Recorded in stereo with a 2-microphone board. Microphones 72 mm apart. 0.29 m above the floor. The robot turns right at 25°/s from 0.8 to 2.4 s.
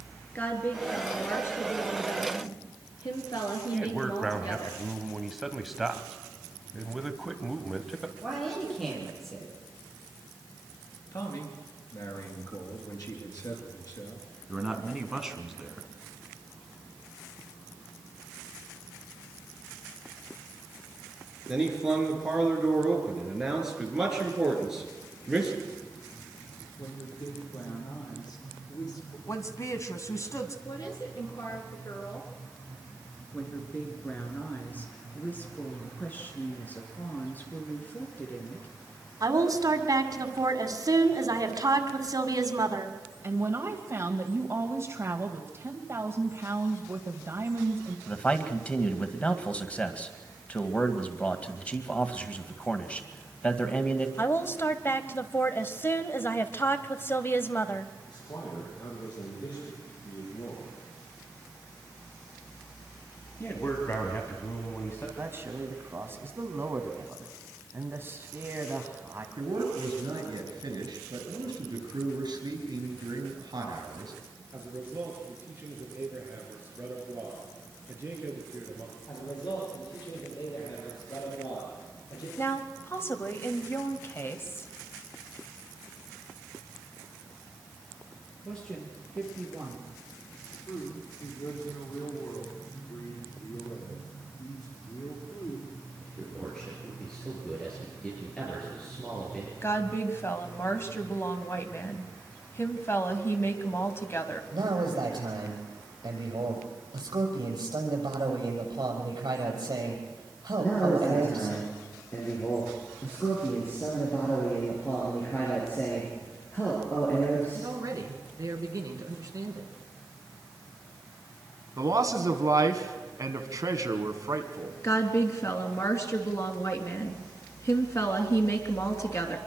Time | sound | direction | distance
0.3 | a woman speaking | 20° left | 5 m
3.7 | a man speaking | 5° right (ahead or behind) | 1.5 m
8.2 | a man speaking | 5° left (ahead or behind) | 9 m
11.1 | a man speaking | 60° left (ahead or behind) | 5 m
14.5 | a man speaking | 5° right (ahead or behind) | 3 m
21.5 | a man speaking | 5° right (ahead or behind) | 5.5 m
26.8 | a woman speaking | 70° left (ahead or behind) | 7 m
29.3 | a woman speaking | 45° left (ahead or behind) | 2 m
30.6 | a woman speaking | 55° left (ahead or behind) | 5 m
33.3 | a woman speaking | 25° left (ahead or behind) | 4.5 m
39.2 | a woman speaking | 55° right (ahead or behind) | 2 m
43.2 | a woman speaking | 35° right (ahead or behind) | 1.7 m
48.1 | a man speaking | 20° left (ahead or behind) | 1.9 m
54.2 | a woman speaking | 30° left (ahead or behind) | 1.2 m
58.1 | a man speaking | 70° left (ahead or behind) | 8 m
63.4 | a man speaking | 35° left (ahead or behind) | 2.5 m
65.2 | a man speaking | 35° right (ahead or behind) | 2 m
69.4 | a man speaking | 70° right (ahead or behind) | 5.5 m
74.5 | a man speaking | 30° right (ahead or behind) | 4.5 m
79.1 | a man speaking | 75° left (ahead or behind) | 8 m
82.4 | a woman speaking | 35° left (ahead or behind) | 1.8 m
88.5 | a man speaking | 10° left (ahead or behind) | 5.5 m
90.7 | a man speaking | 55° left (ahead or behind) | 6.5 m
96.0 | a man speaking | 10° left (ahead or behind) | 6.5 m
99.6 | a woman speaking | 35° left (ahead or behind) | 2 m
104.5 | a man speaking | 65° right (ahead or behind) | 7.5 m
110.6 | a man speaking | 30° left (ahead or behind) | 6 m
117.5 | a man speaking | 45° right (ahead or behind) | 4 m
121.8 | a man speaking | 50° right (ahead or behind) | 2 m
124.8 | a woman speaking | 45° left (ahead or behind) | 3 m